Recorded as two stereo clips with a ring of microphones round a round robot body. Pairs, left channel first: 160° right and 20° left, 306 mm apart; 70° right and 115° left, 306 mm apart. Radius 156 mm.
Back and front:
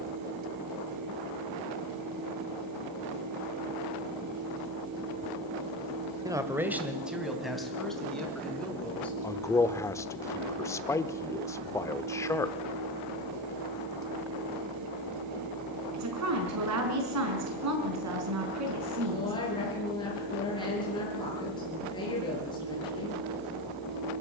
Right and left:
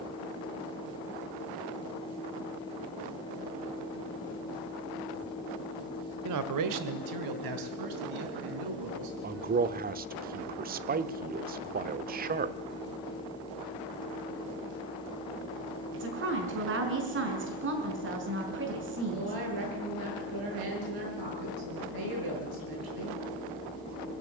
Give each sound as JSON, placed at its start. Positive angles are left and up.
{"t": 6.2, "sound": "a man speaking", "azimuth_deg": 100, "distance_m": 1.5}
{"t": 9.2, "sound": "a man speaking", "azimuth_deg": 130, "distance_m": 0.9}
{"t": 15.9, "sound": "a woman speaking", "azimuth_deg": 60, "distance_m": 5.0}
{"t": 19.1, "sound": "a woman speaking", "azimuth_deg": 125, "distance_m": 9.5}